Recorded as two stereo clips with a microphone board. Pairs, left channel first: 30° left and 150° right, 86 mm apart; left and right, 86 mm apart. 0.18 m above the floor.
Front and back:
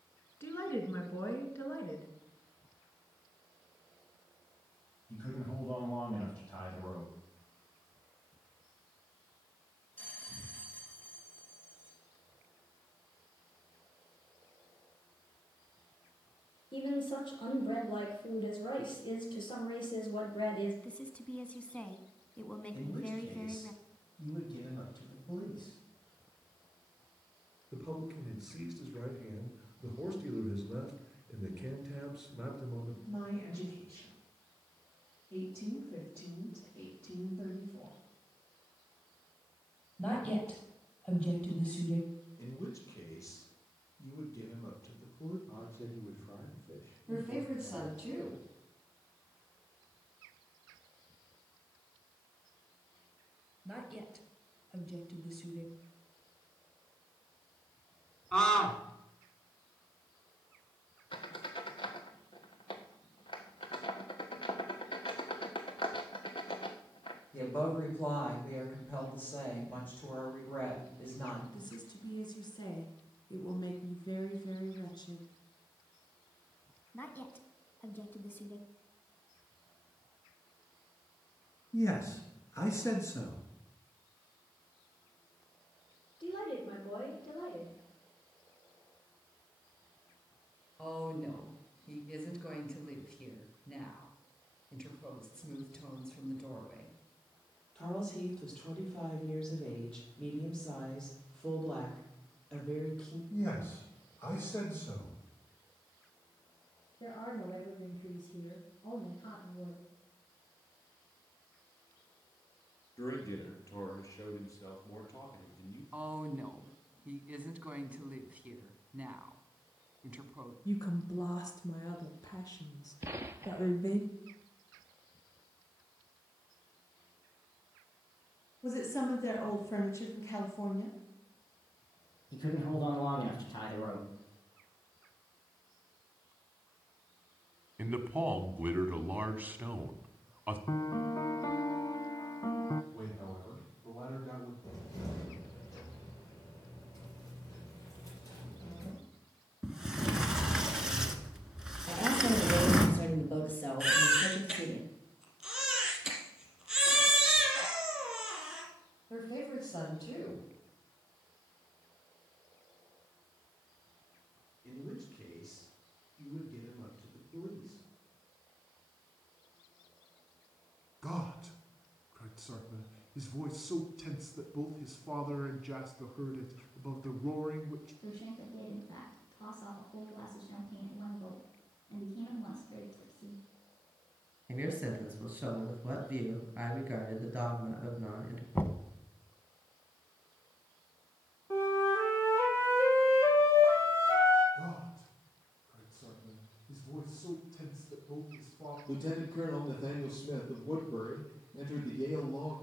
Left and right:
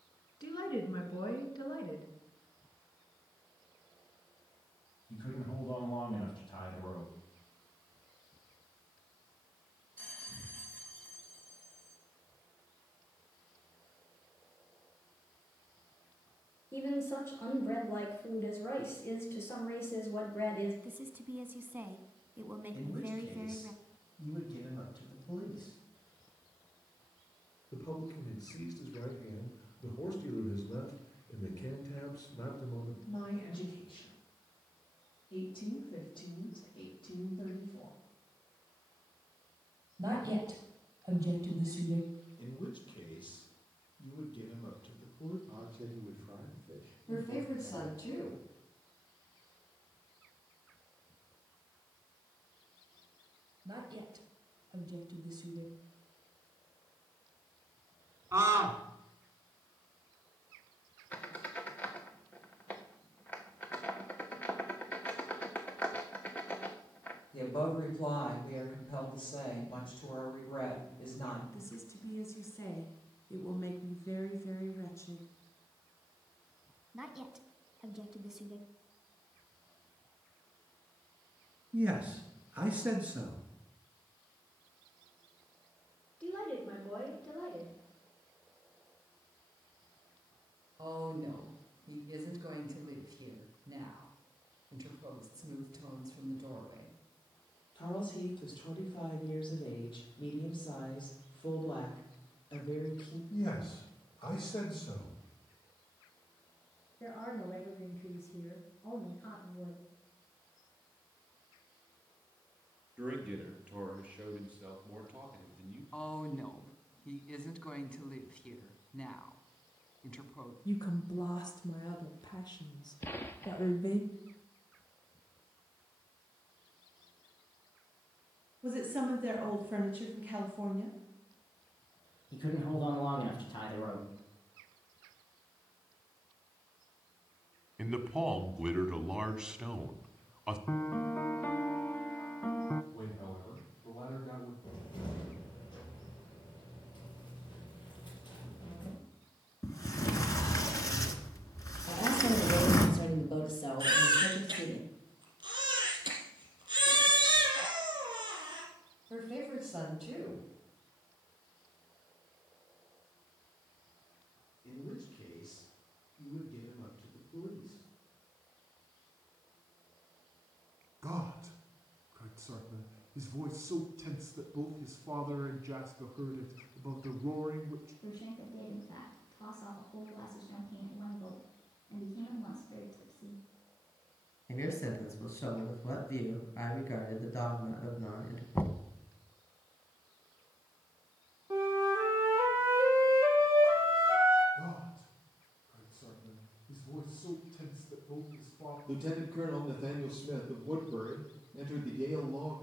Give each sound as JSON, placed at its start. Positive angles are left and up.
{"t": 0.4, "sound": "a woman speaking", "azimuth_deg": 85, "distance_m": 3.0}
{"t": 5.1, "sound": "a man speaking", "azimuth_deg": 105, "distance_m": 8.0}
{"t": 10.0, "sound": "a bell", "azimuth_deg": 60, "distance_m": 1.7}
{"t": 16.7, "sound": "a woman speaking", "azimuth_deg": 30, "distance_m": 4.5}
{"t": 20.8, "sound": "a woman speaking", "azimuth_deg": -35, "distance_m": 1.3}
{"t": 22.7, "sound": "a man speaking", "azimuth_deg": 55, "distance_m": 6.0}
{"t": 27.7, "sound": "a man speaking", "azimuth_deg": 125, "distance_m": 3.5}
{"t": 33.1, "sound": "a woman speaking", "azimuth_deg": 100, "distance_m": 7.5}
{"t": 40.0, "sound": "a woman speaking", "azimuth_deg": -45, "distance_m": 4.5}
{"t": 42.4, "sound": "a man speaking", "azimuth_deg": 80, "distance_m": 4.0}
{"t": 45.5, "sound": "a man speaking", "azimuth_deg": -25, "distance_m": 4.0}
{"t": 47.1, "sound": "a woman speaking", "azimuth_deg": 130, "distance_m": 6.5}
{"t": 53.6, "sound": "a woman speaking", "azimuth_deg": -55, "distance_m": 3.0}
{"t": 58.3, "sound": "a scream", "azimuth_deg": -45, "distance_m": 1.9}
{"t": 61.1, "sound": "a squeak", "azimuth_deg": 20, "distance_m": 1.5}
{"t": 67.3, "sound": "a woman speaking", "azimuth_deg": 100, "distance_m": 8.0}
{"t": 71.5, "sound": "a woman speaking", "azimuth_deg": 40, "distance_m": 2.0}
{"t": 76.9, "sound": "a woman speaking", "azimuth_deg": -10, "distance_m": 1.7}
{"t": 81.7, "sound": "a man speaking", "azimuth_deg": -20, "distance_m": 2.0}
{"t": 86.2, "sound": "a woman speaking", "azimuth_deg": 15, "distance_m": 6.0}
{"t": 90.8, "sound": "a woman speaking", "azimuth_deg": -50, "distance_m": 3.0}
{"t": 97.8, "sound": "a woman speaking", "azimuth_deg": 110, "distance_m": 7.0}
{"t": 103.3, "sound": "a man speaking", "azimuth_deg": 90, "distance_m": 8.5}
{"t": 107.0, "sound": "a woman speaking", "azimuth_deg": 30, "distance_m": 3.0}
{"t": 113.0, "sound": "a man speaking", "azimuth_deg": -15, "distance_m": 3.5}
{"t": 115.9, "sound": "a woman speaking", "azimuth_deg": 155, "distance_m": 1.2}
{"t": 120.7, "sound": "a woman speaking", "azimuth_deg": 70, "distance_m": 2.5}
{"t": 123.0, "sound": "a gunshot", "azimuth_deg": 150, "distance_m": 0.7}
{"t": 128.6, "sound": "a woman speaking", "azimuth_deg": -25, "distance_m": 4.5}
{"t": 132.3, "sound": "a man speaking", "azimuth_deg": 65, "distance_m": 4.0}
{"t": 137.8, "sound": "a man speaking", "azimuth_deg": -160, "distance_m": 1.1}
{"t": 140.7, "sound": "a piano", "azimuth_deg": 30, "distance_m": 0.5}
{"t": 142.9, "sound": "a man speaking", "azimuth_deg": 105, "distance_m": 7.5}
{"t": 144.6, "sound": "a cupboard door", "azimuth_deg": 75, "distance_m": 5.0}
{"t": 149.6, "sound": "a sliding door", "azimuth_deg": 130, "distance_m": 1.4}
{"t": 151.9, "sound": "a woman speaking", "azimuth_deg": 95, "distance_m": 3.0}
{"t": 153.8, "sound": "a baby crying", "azimuth_deg": -65, "distance_m": 3.0}
{"t": 159.1, "sound": "a woman speaking", "azimuth_deg": -5, "distance_m": 6.0}
{"t": 164.6, "sound": "a man speaking", "azimuth_deg": 115, "distance_m": 4.0}
{"t": 171.0, "sound": "a man speaking", "azimuth_deg": -65, "distance_m": 1.3}
{"t": 178.0, "sound": "a woman speaking", "azimuth_deg": 60, "distance_m": 3.0}
{"t": 184.5, "sound": "a man speaking", "azimuth_deg": 140, "distance_m": 3.5}
{"t": 188.6, "sound": "knocking", "azimuth_deg": 60, "distance_m": 0.7}
{"t": 191.5, "sound": "a flute", "azimuth_deg": -30, "distance_m": 4.0}
{"t": 194.6, "sound": "a man speaking", "azimuth_deg": 85, "distance_m": 6.0}
{"t": 198.9, "sound": "a man speaking", "azimuth_deg": 0, "distance_m": 5.5}